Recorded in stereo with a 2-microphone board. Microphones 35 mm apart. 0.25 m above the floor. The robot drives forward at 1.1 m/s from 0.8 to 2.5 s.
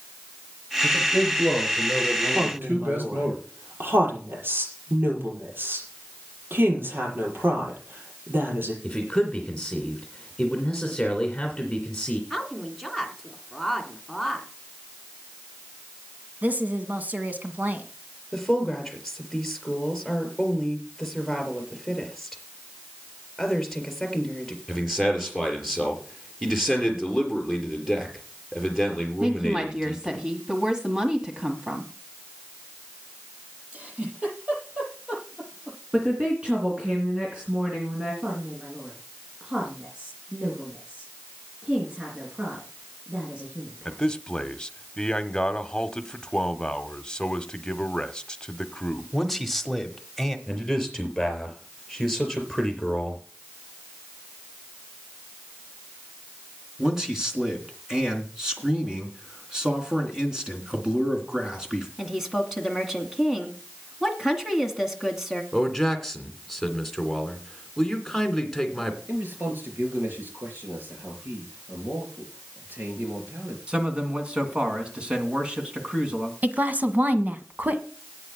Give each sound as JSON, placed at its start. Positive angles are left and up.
{"t": 0.8, "sound": "a man speaking", "side_deg": -70, "distance_m": 5.5}
{"t": 2.4, "sound": "a woman speaking", "side_deg": -80, "distance_m": 6.0}
{"t": 8.8, "sound": "a man speaking", "side_deg": 10, "distance_m": 2.0}
{"t": 12.3, "sound": "a woman speaking", "side_deg": -5, "distance_m": 3.0}
{"t": 16.4, "sound": "a woman speaking", "side_deg": -55, "distance_m": 1.8}
{"t": 18.3, "sound": "a woman speaking", "side_deg": 0, "distance_m": 4.0}
{"t": 24.7, "sound": "a man speaking", "side_deg": -5, "distance_m": 4.0}
{"t": 29.2, "sound": "a woman speaking", "side_deg": -25, "distance_m": 1.6}
{"t": 33.7, "sound": "a giggle", "side_deg": -35, "distance_m": 7.5}
{"t": 35.9, "sound": "a woman speaking", "side_deg": -30, "distance_m": 3.0}
{"t": 38.2, "sound": "a woman speaking", "side_deg": -30, "distance_m": 4.0}
{"t": 43.9, "sound": "a man speaking", "side_deg": 20, "distance_m": 1.1}
{"t": 49.1, "sound": "a man speaking", "side_deg": 0, "distance_m": 1.3}
{"t": 50.5, "sound": "a man speaking", "side_deg": 0, "distance_m": 4.5}
{"t": 56.8, "sound": "a man speaking", "side_deg": -15, "distance_m": 3.0}
{"t": 62.0, "sound": "a woman speaking", "side_deg": -10, "distance_m": 1.9}
{"t": 65.5, "sound": "a man speaking", "side_deg": 0, "distance_m": 3.0}
{"t": 69.1, "sound": "a man speaking", "side_deg": -75, "distance_m": 5.0}
{"t": 73.7, "sound": "a man speaking", "side_deg": -30, "distance_m": 2.5}
{"t": 76.4, "sound": "a woman speaking", "side_deg": -55, "distance_m": 1.6}